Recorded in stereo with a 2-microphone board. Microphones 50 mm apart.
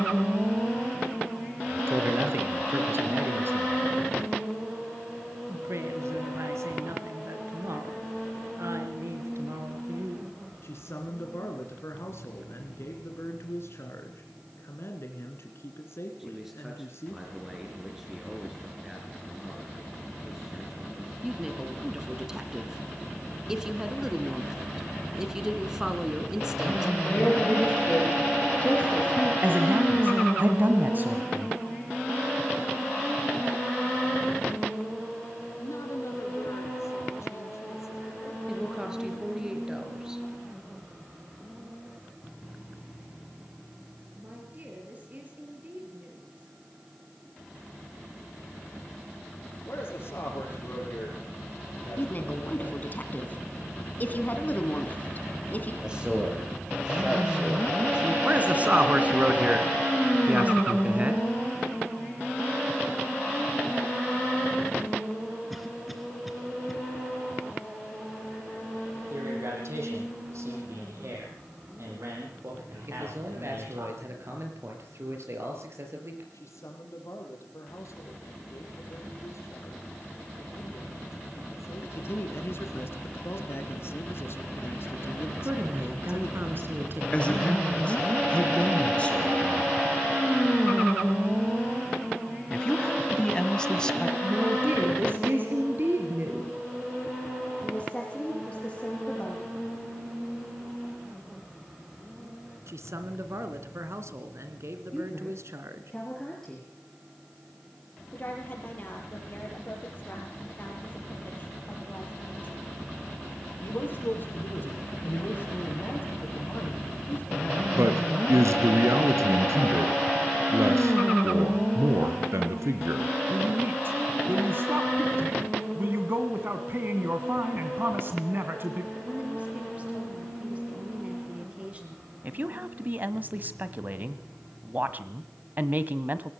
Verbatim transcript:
Correlati, perché I presume I say nothing but tomorrow. I leave tomorrow for you. She summoned a varlet of her household and gave the bird to his charge, commanding him to keep it safely. She was touched by the way in which she always looked after her mother. You'd make a wonderful detective if you had a little more method, if you didn't follow your instinct. As a young man, I've done that sort of thing. It will cost you forty-eight dollars. My dear, this is indeed news. Where's the sawhorse road here? You'd make a wonderful detective if you had a little more method. If you... A sword. A sharp sword. Where's the sawhorse road here? He asked the pumpkin head. Theory of gravitation seemed to be impaired, and Ren, Book, and Hal... If the zone of asteroids had a common point through which they all successively... She summoned the varlet of her household and gave the bird to his charge. He continued at his request to put the ball's back in a safe position and administer two units. Accordingly, God promised you to... As it happens, I've done that sort of thing. If you have to be endlessly spec... My dear, this is indeed new. The necessity was the same for both. She summoned a varlet of her household and gave the you bird to his charge. Cavalcanti. The driver had by now repaired a broken strap and found his appendage of the lifetime machine. Emotional stability and emotional enlargement of the mind is perhaps... But is the reality intended less or more than the figure? Will you eat? Will you stop picketing? Will you go without paying your fine and promise never to pick... But when the newspapers told me he was the only man for the occasion... If you have to be endlessly speculating, watching, and making mental...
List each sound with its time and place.
1.7 s a man speaking: 50° right (ahead or behind), 3.5 m
5.5 s a woman speaking: 65° right (ahead or behind), 3.5 m
10.6 s a man speaking: 55° left (ahead or behind), 2.5 m
16.2 s a man speaking: 5° right (ahead or behind), 4 m
21.2 s a woman speaking: 10° right (ahead or behind), 2.5 m
27.0 s a woman speaking: 25° left (ahead or behind), 9 m
29.4 s a man speaking: 40° right (ahead or behind), 1.5 m
35.6 s a woman speaking: 70° left (ahead or behind), 3 m
38.5 s a woman speaking: 15° right (ahead or behind), 3.5 m
44.1 s a woman speaking: 35° right (ahead or behind), 5 m
49.7 s a man speaking: 50° left (ahead or behind), 7.5 m
52.0 s a woman speaking: 35° left (ahead or behind), 2.5 m
55.8 s a man speaking: 15° right (ahead or behind), 6 m
58.2 s a man speaking: 30° right (ahead or behind), 2.5 m
65.5 s a cough: centre (ahead or behind), 3 m
69.1 s a man speaking: 65° right (ahead or behind), 9 m
72.9 s a man speaking: 55° right (ahead or behind), 5.5 m
76.3 s a man speaking: 70° left (ahead or behind), 5.5 m
81.8 s a man speaking: 55° left (ahead or behind), 2 m
85.3 s a woman speaking: 45° right (ahead or behind), 4 m
87.1 s a man speaking: 25° left (ahead or behind), 3 m
92.5 s a woman speaking: 15° left (ahead or behind), 1.5 m
94.2 s a woman speaking: 45° right (ahead or behind), 4 m
97.6 s a woman speaking: 20° left (ahead or behind), 10 m
102.7 s a man speaking: 65° right (ahead or behind), 2 m
104.9 s a woman speaking: 10° left (ahead or behind), 5.5 m
108.1 s a woman speaking: 35° left (ahead or behind), 6 m
113.6 s a man speaking: 45° left (ahead or behind), 7 m
117.7 s a man speaking: 65° right (ahead or behind), 2.5 m
123.3 s a woman speaking: 45° right (ahead or behind), 2 m
128.9 s a woman speaking: 25° right (ahead or behind), 4.5 m
132.2 s a woman speaking: 35° right (ahead or behind), 1.3 m